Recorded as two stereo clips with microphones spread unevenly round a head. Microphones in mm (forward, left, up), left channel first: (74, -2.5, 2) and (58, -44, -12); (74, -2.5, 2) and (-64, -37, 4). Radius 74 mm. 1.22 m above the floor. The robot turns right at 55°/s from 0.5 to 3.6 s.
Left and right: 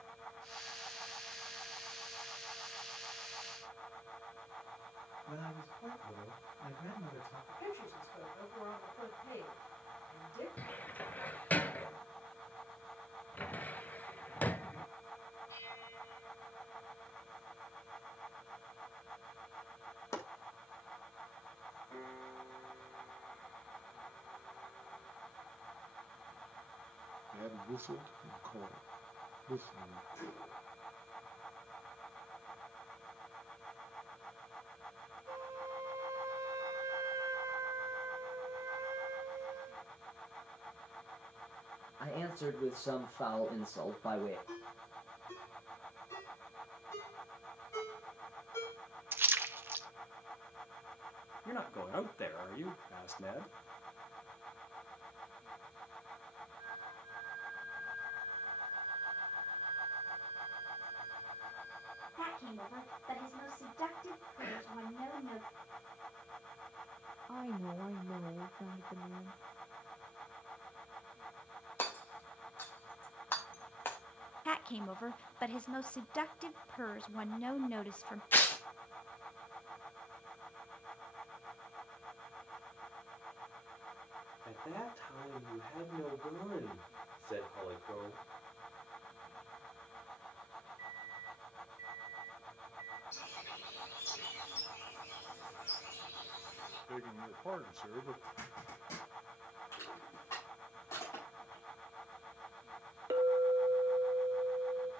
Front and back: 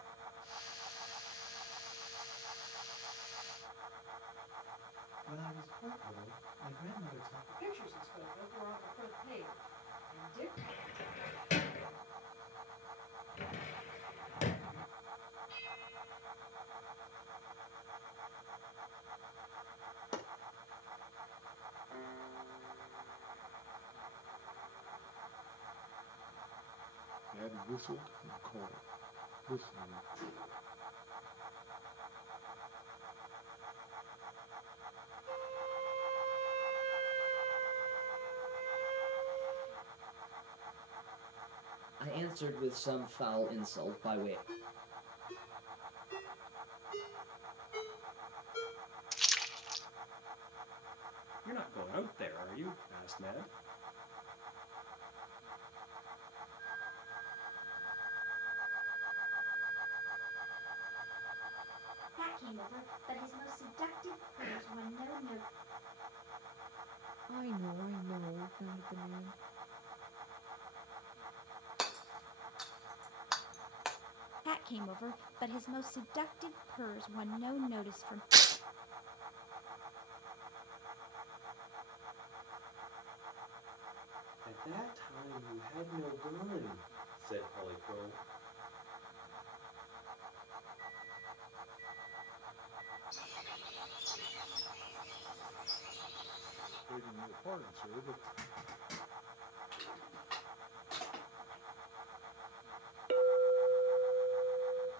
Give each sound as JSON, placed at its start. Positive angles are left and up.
{"t": 5.2, "sound": "a man speaking", "azimuth_deg": 80, "distance_m": 7.0}
{"t": 7.5, "sound": "a woman speaking", "azimuth_deg": 75, "distance_m": 8.0}
{"t": 10.6, "sound": "a cupboard door", "azimuth_deg": 10, "distance_m": 0.6}
{"t": 15.5, "sound": "a bell", "azimuth_deg": 75, "distance_m": 7.5}
{"t": 20.1, "sound": "chopping", "azimuth_deg": 80, "distance_m": 1.5}
{"t": 21.9, "sound": "a piano", "azimuth_deg": 110, "distance_m": 6.0}
{"t": 27.3, "sound": "a man speaking", "azimuth_deg": -90, "distance_m": 1.1}
{"t": 30.1, "sound": "a microwave", "azimuth_deg": 80, "distance_m": 8.5}
{"t": 35.3, "sound": "a flute", "azimuth_deg": -135, "distance_m": 0.6}
{"t": 42.0, "sound": "a man speaking", "azimuth_deg": 145, "distance_m": 1.0}
{"t": 44.5, "sound": "a ringtone", "azimuth_deg": 90, "distance_m": 8.5}
{"t": 49.1, "sound": "a splash", "azimuth_deg": -75, "distance_m": 0.8}
{"t": 51.5, "sound": "a man speaking", "azimuth_deg": 40, "distance_m": 1.5}
{"t": 56.6, "sound": "a flute", "azimuth_deg": -150, "distance_m": 2.5}
{"t": 62.2, "sound": "a woman speaking", "azimuth_deg": 125, "distance_m": 4.0}
{"t": 64.4, "sound": "whispering", "azimuth_deg": 90, "distance_m": 2.5}
{"t": 67.3, "sound": "a woman speaking", "azimuth_deg": 160, "distance_m": 0.5}
{"t": 71.8, "sound": "hammering", "azimuth_deg": 105, "distance_m": 0.9}
{"t": 74.5, "sound": "a woman speaking", "azimuth_deg": -5, "distance_m": 0.6}
{"t": 78.3, "sound": "tearing paper", "azimuth_deg": 140, "distance_m": 0.5}
{"t": 84.5, "sound": "a man speaking", "azimuth_deg": 130, "distance_m": 3.0}
{"t": 90.8, "sound": "a microwave", "azimuth_deg": -105, "distance_m": 1.3}
{"t": 93.1, "sound": "a bird", "azimuth_deg": 85, "distance_m": 4.5}
{"t": 96.9, "sound": "a man speaking", "azimuth_deg": -40, "distance_m": 1.1}
{"t": 98.2, "sound": "a zipper", "azimuth_deg": 105, "distance_m": 6.0}
{"t": 99.7, "sound": "crushing", "azimuth_deg": 100, "distance_m": 8.0}
{"t": 103.1, "sound": "a clink", "azimuth_deg": -130, "distance_m": 0.8}